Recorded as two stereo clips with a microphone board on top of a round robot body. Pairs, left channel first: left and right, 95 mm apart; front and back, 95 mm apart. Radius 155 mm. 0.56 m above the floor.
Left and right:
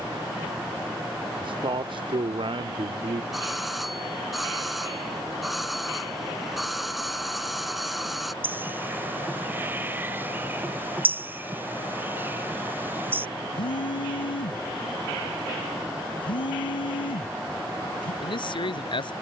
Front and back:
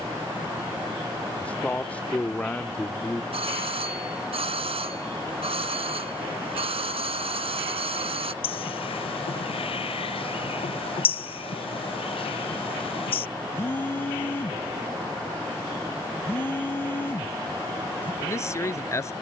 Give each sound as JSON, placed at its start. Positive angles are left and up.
{"t": 1.4, "sound": "a man speaking", "azimuth_deg": -75}
{"t": 3.3, "sound": "a doorbell", "azimuth_deg": 180}
{"t": 8.4, "sound": "a bird", "azimuth_deg": -20}
{"t": 13.6, "sound": "a phone buzzing", "azimuth_deg": 65}
{"t": 18.2, "sound": "a man speaking", "azimuth_deg": 60}